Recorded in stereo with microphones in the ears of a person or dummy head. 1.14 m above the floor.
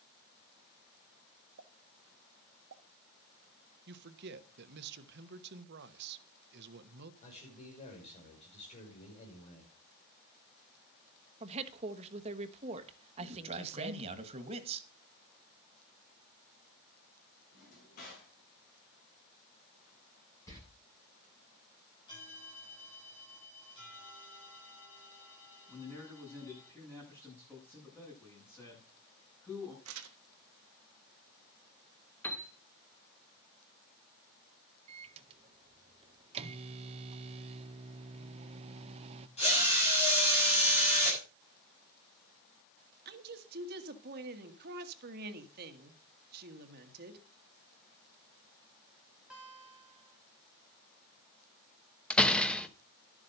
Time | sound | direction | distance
1.6 | a pop | 70° right (ahead or behind) | 1.1 m
3.9 | a man speaking | 60° right (ahead or behind) | 1.1 m
7.2 | a man speaking | 35° left (ahead or behind) | 5.5 m
11.4 | a woman speaking | 35° right (ahead or behind) | 1.2 m
13.2 | a man speaking | 35° right (ahead or behind) | 1.8 m
17.5 | a drawer | 50° left (ahead or behind) | 5.5 m
20.5 | a door slam | 15° left (ahead or behind) | 8.5 m
22.1 | a bell | 25° left (ahead or behind) | 8 m
25.7 | a man speaking | 10° left (ahead or behind) | 9 m
29.9 | crumpling | 80° right | 1.2 m
32.2 | a piano | 10° left (ahead or behind) | 1.5 m
34.9 | a microwave | 30° right (ahead or behind) | 0.7 m
39.4 | a drill | 30° left (ahead or behind) | 8 m
43.0 | a woman speaking | 55° right (ahead or behind) | 1.6 m
49.3 | a guitar | 5° right (ahead or behind) | 3.5 m
52.1 | a door slam | 5° left (ahead or behind) | 0.9 m